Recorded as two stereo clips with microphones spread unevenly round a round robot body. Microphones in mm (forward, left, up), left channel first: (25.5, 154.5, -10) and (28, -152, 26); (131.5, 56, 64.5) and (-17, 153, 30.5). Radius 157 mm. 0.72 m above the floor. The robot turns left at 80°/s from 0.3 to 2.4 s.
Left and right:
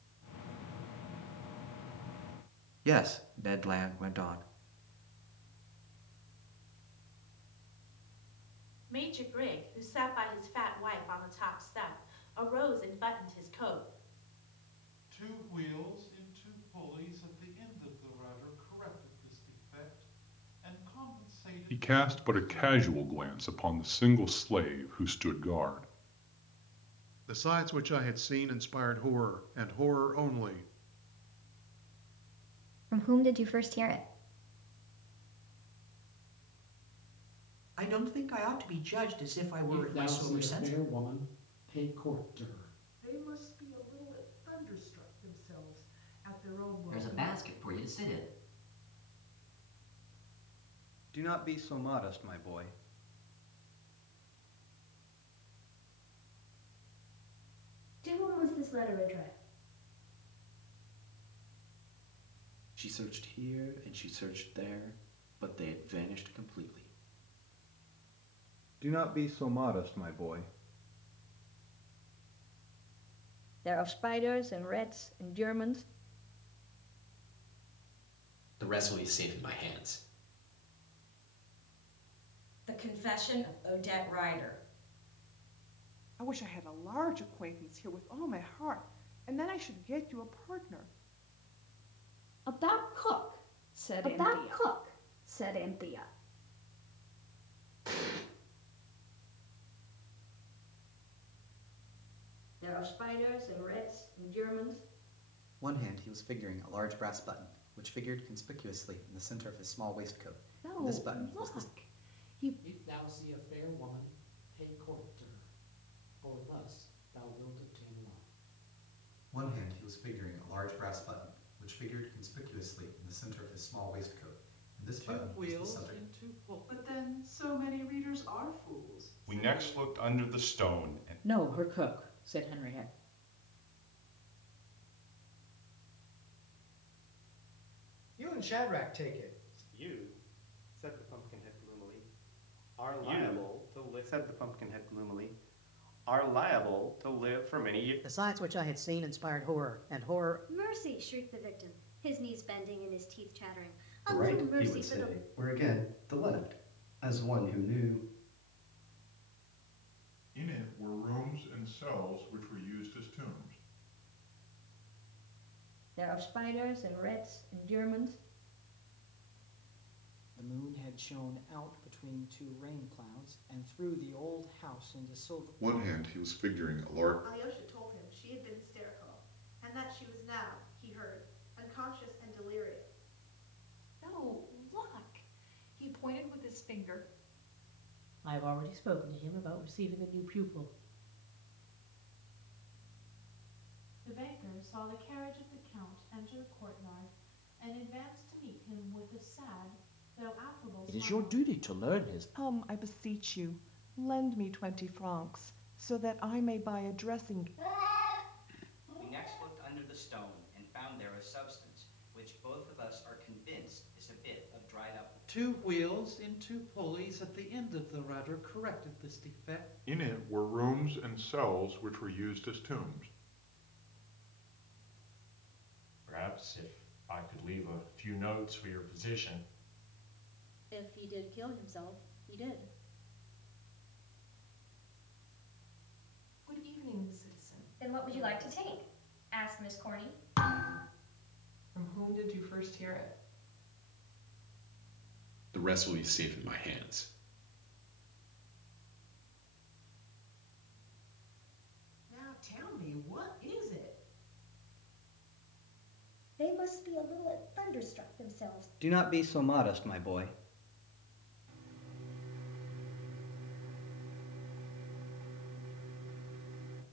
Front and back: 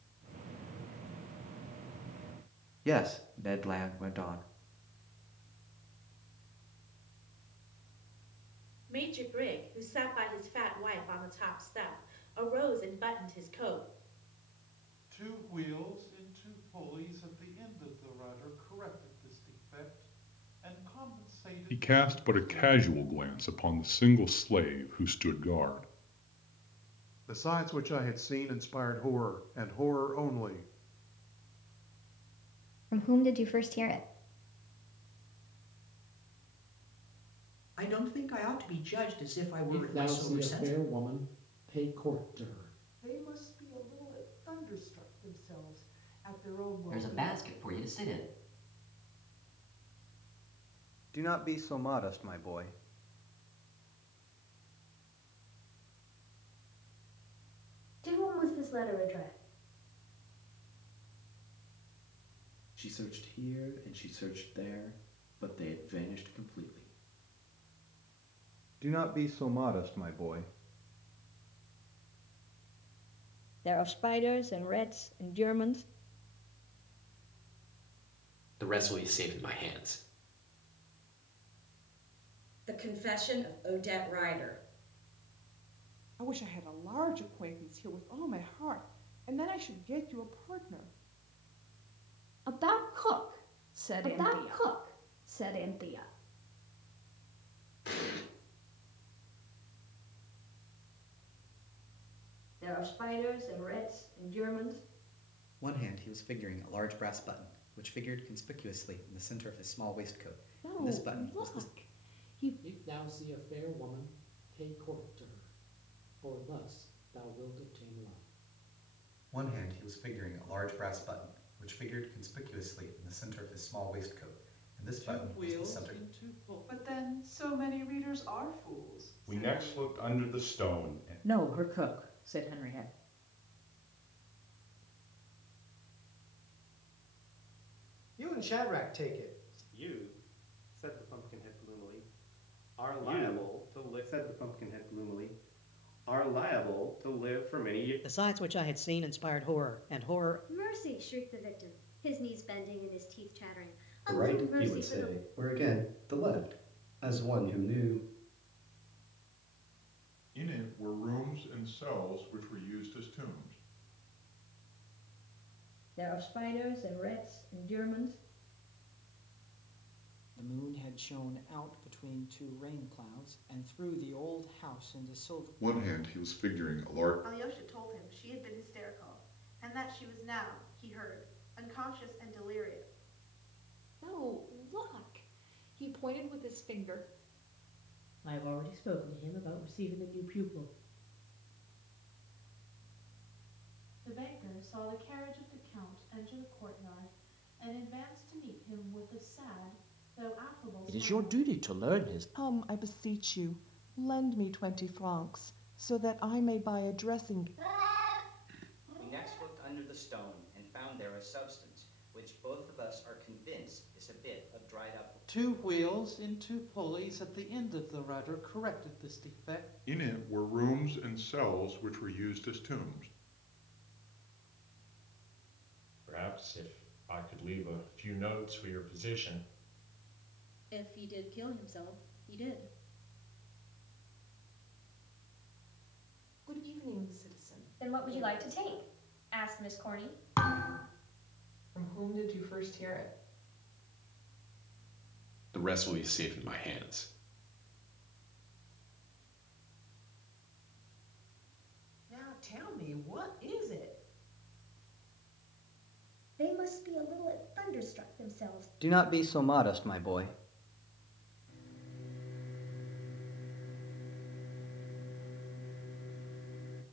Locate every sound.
2.9 s a man speaking: 130° right, 0.7 m
8.9 s a woman speaking: 115° left, 2.5 m
15.1 s a man speaking: 70° left, 4.5 m
21.7 s a man speaking: 5° left, 0.7 m
27.3 s a man speaking: 115° right, 0.6 m
32.9 s a woman speaking: 60° right, 0.7 m
37.8 s a man speaking: 45° right, 1.5 m
39.7 s a man speaking: 90° left, 1.7 m
43.0 s a woman speaking: 35° left, 5 m
46.9 s a man speaking: 50° left, 6 m
51.1 s a man speaking: 45° left, 1.0 m
58.0 s a woman speaking: 40° left, 4 m
62.8 s a man speaking: 60° right, 1.2 m
68.8 s a man speaking: 175° right, 0.5 m
73.7 s a woman speaking: 15° left, 0.6 m
78.6 s a man speaking: 50° left, 2 m
82.7 s a woman speaking: 115° left, 3 m
86.2 s a woman speaking: 175° left, 0.8 m
92.5 s a woman speaking: 145° left, 1.0 m
94.0 s a woman speaking: 170° right, 0.7 m
97.8 s an explosion: 10° right, 2.5 m
102.6 s a woman speaking: 50° left, 5.5 m
105.6 s a man speaking: 10° right, 1.3 m
110.6 s a woman speaking: 10° left, 0.9 m
112.6 s a man speaking: 90° left, 1.9 m
119.3 s a man speaking: 55° left, 6 m
125.0 s a man speaking: 25° right, 1.8 m
126.7 s a woman speaking: 55° left, 5.5 m
129.3 s a man speaking: 115° right, 1.6 m
131.2 s a woman speaking: 165° right, 0.8 m
138.2 s a man speaking: 40° left, 3 m
139.7 s a man speaking: 25° left, 2.5 m
143.0 s a man speaking: 80° right, 1.2 m
148.0 s a man speaking: 10° right, 0.5 m
150.5 s a woman speaking: 45° right, 1.3 m
154.1 s a man speaking: 90° left, 3.5 m
160.3 s a man speaking: 30° left, 4 m
166.0 s a woman speaking: 70° right, 0.9 m
170.4 s a man speaking: 30° left, 1.4 m
175.6 s a man speaking: 35° right, 1.6 m
177.2 s a woman speaking: 50° left, 5.5 m
184.0 s a woman speaking: 90° left, 2.0 m
188.2 s a woman speaking: 75° right, 0.7 m
194.1 s a woman speaking: 30° left, 4.5 m
200.9 s a man speaking: 145° left, 0.6 m
202.3 s a woman speaking: 25° left, 0.5 m
207.6 s a cat meowing: 155° left, 0.6 m
209.0 s a man speaking: 75° left, 3.5 m
215.3 s a man speaking: 40° left, 1.7 m
219.9 s a man speaking: 5° right, 1.4 m
226.1 s a man speaking: 100° left, 3 m
230.7 s a woman speaking: 10° left, 1.5 m
236.5 s a woman speaking: 80° left, 3.5 m
237.8 s a woman speaking: 25° left, 4.5 m
240.4 s a thud: 40° left, 2 m
241.8 s a woman speaking: 35° left, 4.5 m
245.5 s a man speaking: 135° right, 1.1 m
252.1 s a woman speaking: 55° left, 4.5 m
256.4 s a woman speaking: 150° left, 1.3 m
258.8 s a man speaking: 35° left, 0.9 m
261.5 s a microwave: 60° right, 1.2 m